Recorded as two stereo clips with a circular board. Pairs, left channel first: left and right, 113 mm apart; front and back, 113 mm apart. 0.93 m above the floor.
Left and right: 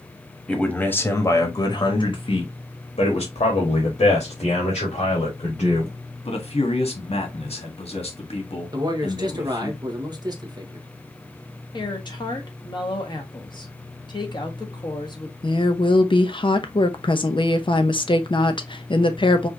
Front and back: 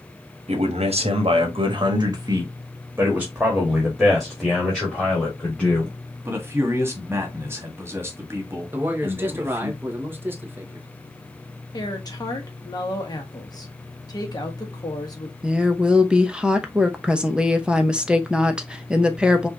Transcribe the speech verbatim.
It would miss him by a good hundred feet, but it was probably the best the amateur pilot could do. But a furious madness had possessed the people. The warriors just arrived were the most distant figure. Pare tart, mellow apples. Take out the cores with... There will be hot work presently, if I mistake not, in the parable.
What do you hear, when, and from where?
0.5 s a man speaking: 175° left, 1.2 m; by 5.9 s 75° left, 2.5 m
6.2 s a man speaking: 110° left, 1.4 m
8.7 s a man speaking: 120° right, 1.2 m
11.7 s a woman speaking: 50° left, 1.2 m
15.4 s a woman speaking: 100° left, 0.7 m